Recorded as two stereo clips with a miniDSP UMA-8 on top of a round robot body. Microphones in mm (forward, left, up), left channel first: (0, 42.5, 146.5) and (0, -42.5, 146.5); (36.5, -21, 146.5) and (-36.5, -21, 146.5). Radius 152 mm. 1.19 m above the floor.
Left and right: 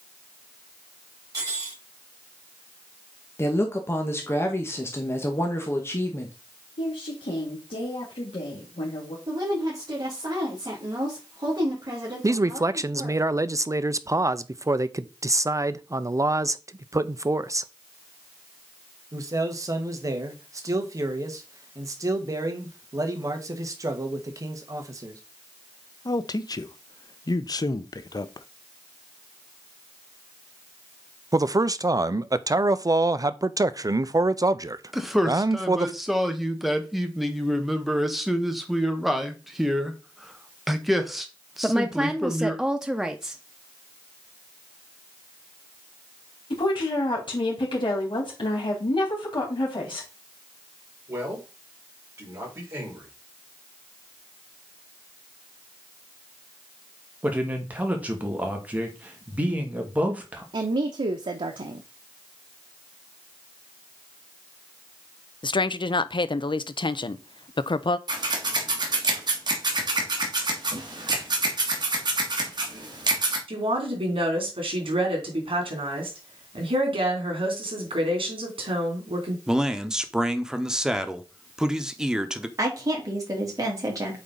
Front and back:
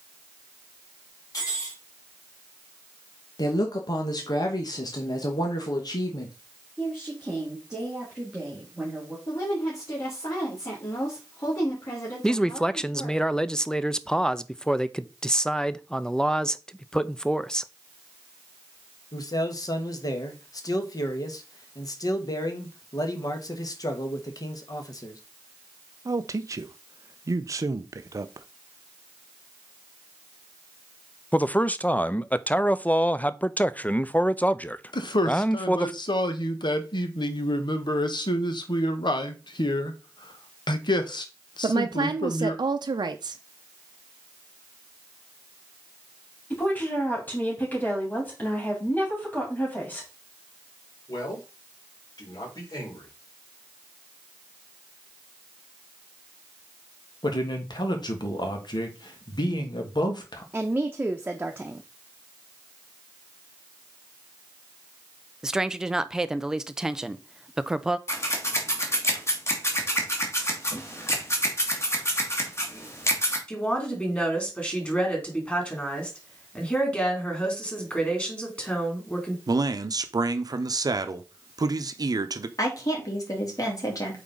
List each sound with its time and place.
1.3 s cutlery clinking: 40° right, 4.5 m
3.4 s a woman speaking: 30° left, 1.1 m
6.8 s a woman speaking: 95° left, 2 m
9.3 s a woman speaking: 45° right, 3.5 m
12.2 s a man speaking: 75° right, 0.7 m
19.1 s a man speaking: 35° right, 1.4 m
26.1 s a man speaking: 135° left, 0.6 m
31.3 s a man speaking: 65° right, 0.7 m
34.9 s a man speaking: straight ahead, 1.1 m
41.6 s a woman speaking: 175° right, 0.7 m
46.5 s a woman speaking: 70° left, 3.5 m
51.1 s a man speaking: 30° right, 4.5 m
57.2 s a man speaking: 15° right, 1.8 m
60.5 s a woman speaking: 110° right, 0.8 m
65.4 s a woman speaking: 95° left, 0.7 m
68.1 s scissors: 55° right, 2 m
73.5 s a woman speaking: 75° right, 3 m
79.5 s a man speaking: 170° right, 0.9 m
82.6 s a woman speaking: 40° right, 3.5 m